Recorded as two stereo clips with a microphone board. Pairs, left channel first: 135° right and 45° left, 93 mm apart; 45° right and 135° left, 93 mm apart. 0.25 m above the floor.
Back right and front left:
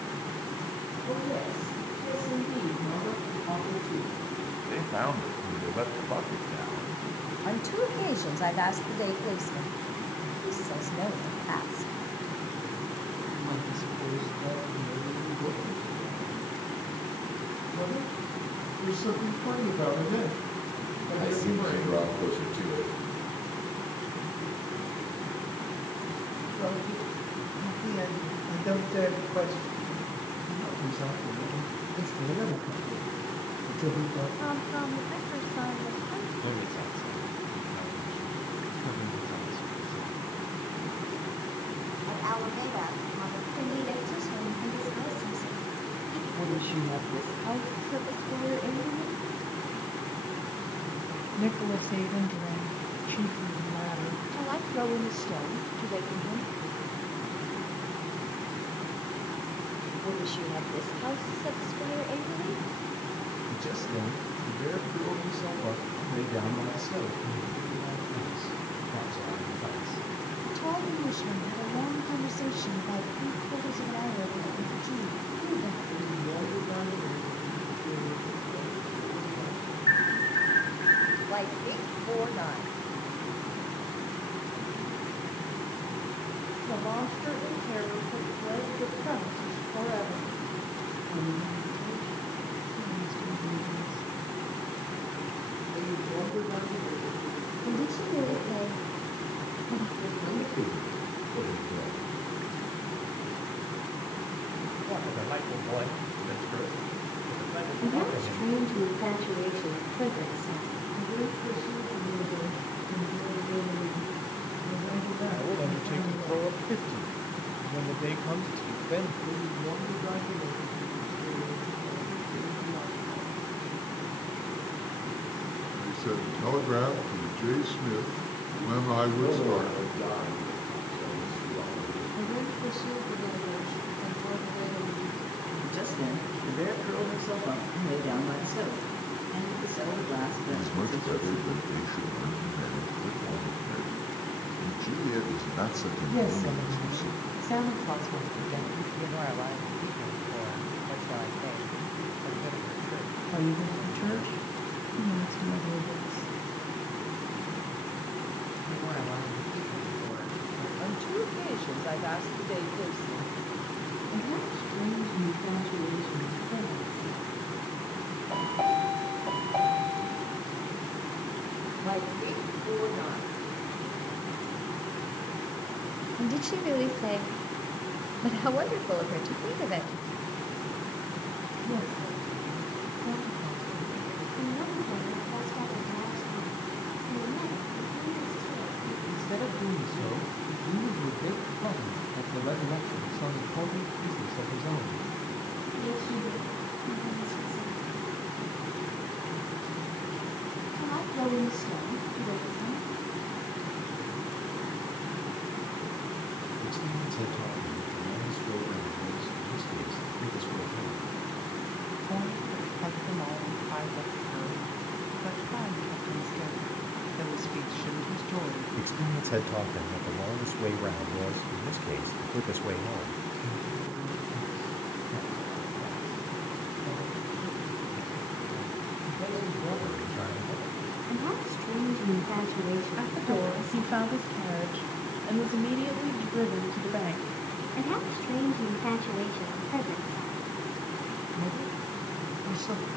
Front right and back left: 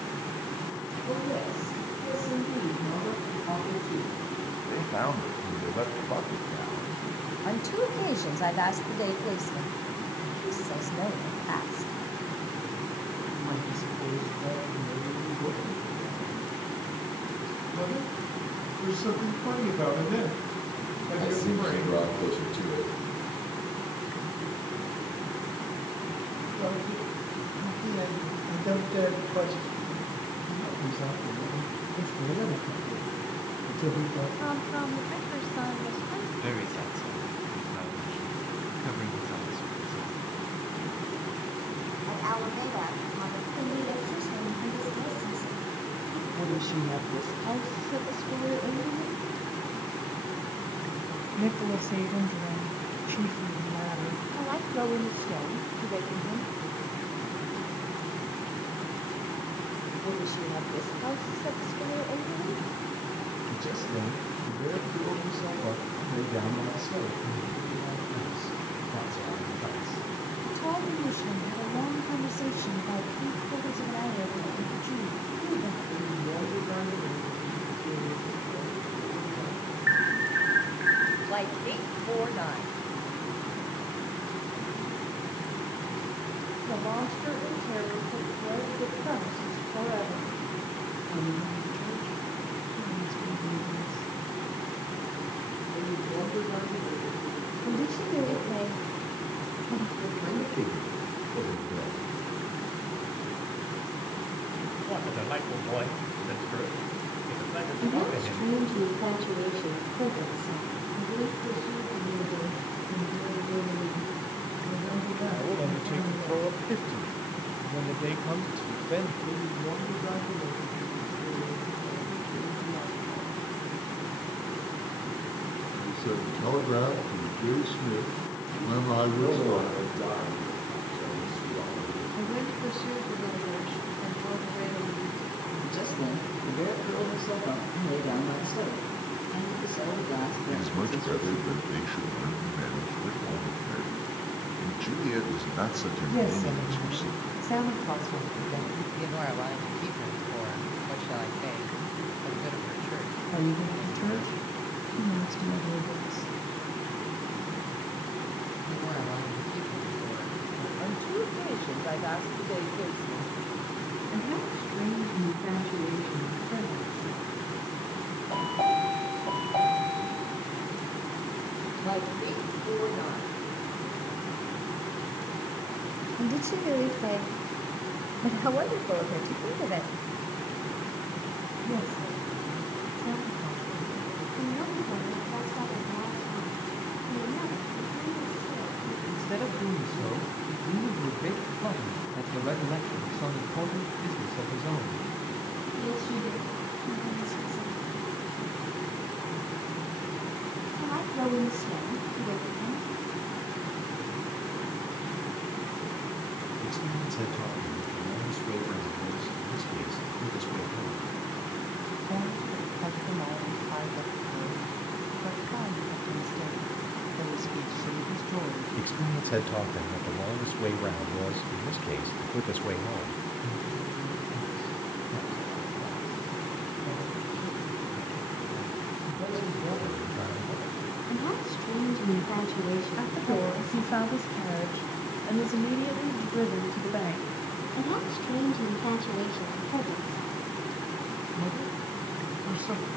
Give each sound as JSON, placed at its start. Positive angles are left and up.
{"t": 1.1, "sound": "a woman speaking", "azimuth_deg": -100, "distance_m": 6.0}
{"t": 4.7, "sound": "a man speaking", "azimuth_deg": -25, "distance_m": 1.4}
{"t": 7.4, "sound": "a woman speaking", "azimuth_deg": -90, "distance_m": 1.4}
{"t": 13.3, "sound": "a woman speaking", "azimuth_deg": 80, "distance_m": 3.0}
{"t": 17.7, "sound": "a man speaking", "azimuth_deg": -125, "distance_m": 9.5}
{"t": 21.2, "sound": "a man speaking", "azimuth_deg": -65, "distance_m": 7.0}
{"t": 26.6, "sound": "a man speaking", "azimuth_deg": 170, "distance_m": 8.0}
{"t": 30.5, "sound": "a man speaking", "azimuth_deg": -35, "distance_m": 3.5}
{"t": 34.4, "sound": "a woman speaking", "azimuth_deg": -100, "distance_m": 0.9}
{"t": 36.3, "sound": "a man speaking", "azimuth_deg": -145, "distance_m": 1.9}
{"t": 42.1, "sound": "a woman speaking", "azimuth_deg": 90, "distance_m": 1.8}
{"t": 43.5, "sound": "a woman speaking", "azimuth_deg": 140, "distance_m": 4.5}
{"t": 46.4, "sound": "a woman speaking", "azimuth_deg": 110, "distance_m": 1.9}
{"t": 51.4, "sound": "a woman speaking", "azimuth_deg": 175, "distance_m": 1.1}
{"t": 54.3, "sound": "a woman speaking", "azimuth_deg": 150, "distance_m": 1.1}
{"t": 60.0, "sound": "a woman speaking", "azimuth_deg": -45, "distance_m": 1.1}
{"t": 63.5, "sound": "a man speaking", "azimuth_deg": 145, "distance_m": 2.0}
{"t": 67.2, "sound": "a man speaking", "azimuth_deg": -95, "distance_m": 6.0}
{"t": 70.4, "sound": "a woman speaking", "azimuth_deg": -100, "distance_m": 2.0}
{"t": 75.9, "sound": "a woman speaking", "azimuth_deg": -150, "distance_m": 4.0}
{"t": 79.9, "sound": "an alarm", "azimuth_deg": -160, "distance_m": 3.5}
{"t": 81.3, "sound": "a woman speaking", "azimuth_deg": -105, "distance_m": 1.6}
{"t": 86.7, "sound": "a woman speaking", "azimuth_deg": 170, "distance_m": 1.8}
{"t": 91.1, "sound": "a woman speaking", "azimuth_deg": 35, "distance_m": 2.5}
{"t": 95.7, "sound": "a woman speaking", "azimuth_deg": -50, "distance_m": 4.0}
{"t": 97.7, "sound": "a woman speaking", "azimuth_deg": -120, "distance_m": 1.7}
{"t": 100.0, "sound": "a man speaking", "azimuth_deg": -150, "distance_m": 5.0}
{"t": 104.9, "sound": "a man speaking", "azimuth_deg": 40, "distance_m": 1.9}
{"t": 107.8, "sound": "a woman speaking", "azimuth_deg": 165, "distance_m": 7.0}
{"t": 111.0, "sound": "a woman speaking", "azimuth_deg": -175, "distance_m": 3.0}
{"t": 115.3, "sound": "a man speaking", "azimuth_deg": 180, "distance_m": 1.0}
{"t": 119.2, "sound": "a woman speaking", "azimuth_deg": -5, "distance_m": 1.6}
{"t": 125.8, "sound": "a man speaking", "azimuth_deg": -40, "distance_m": 2.5}
{"t": 129.2, "sound": "a man speaking", "azimuth_deg": -140, "distance_m": 10.0}
{"t": 132.2, "sound": "a woman speaking", "azimuth_deg": -150, "distance_m": 1.8}
{"t": 135.6, "sound": "a man speaking", "azimuth_deg": -25, "distance_m": 3.0}
{"t": 140.5, "sound": "a man speaking", "azimuth_deg": -140, "distance_m": 1.4}
{"t": 146.1, "sound": "a woman speaking", "azimuth_deg": -95, "distance_m": 2.5}
{"t": 148.9, "sound": "a man speaking", "azimuth_deg": 50, "distance_m": 1.1}
{"t": 153.3, "sound": "a woman speaking", "azimuth_deg": -80, "distance_m": 1.3}
{"t": 158.7, "sound": "a man speaking", "azimuth_deg": -80, "distance_m": 4.0}
{"t": 160.8, "sound": "a woman speaking", "azimuth_deg": -75, "distance_m": 0.9}
{"t": 164.1, "sound": "a woman speaking", "azimuth_deg": -155, "distance_m": 3.5}
{"t": 168.3, "sound": "a chime", "azimuth_deg": -55, "distance_m": 5.0}
{"t": 171.8, "sound": "a woman speaking", "azimuth_deg": -10, "distance_m": 2.5}
{"t": 176.2, "sound": "a woman speaking", "azimuth_deg": 120, "distance_m": 1.0}
{"t": 181.7, "sound": "a woman speaking", "azimuth_deg": 70, "distance_m": 2.0}
{"t": 184.4, "sound": "a woman speaking", "azimuth_deg": -110, "distance_m": 2.0}
{"t": 189.1, "sound": "a man speaking", "azimuth_deg": -125, "distance_m": 1.4}
{"t": 195.8, "sound": "a woman speaking", "azimuth_deg": -130, "distance_m": 3.5}
{"t": 200.8, "sound": "a woman speaking", "azimuth_deg": -165, "distance_m": 2.5}
{"t": 206.6, "sound": "a man speaking", "azimuth_deg": -130, "distance_m": 2.5}
{"t": 212.0, "sound": "a woman speaking", "azimuth_deg": 125, "distance_m": 1.2}
{"t": 218.8, "sound": "a man speaking", "azimuth_deg": 10, "distance_m": 1.0}
{"t": 223.4, "sound": "a man speaking", "azimuth_deg": -70, "distance_m": 3.5}
{"t": 229.1, "sound": "a man speaking", "azimuth_deg": 155, "distance_m": 6.5}
{"t": 231.1, "sound": "a woman speaking", "azimuth_deg": -10, "distance_m": 2.5}
{"t": 233.0, "sound": "a woman speaking", "azimuth_deg": -10, "distance_m": 1.4}
{"t": 237.8, "sound": "a woman speaking", "azimuth_deg": -65, "distance_m": 2.0}
{"t": 241.3, "sound": "a man speaking", "azimuth_deg": 65, "distance_m": 2.0}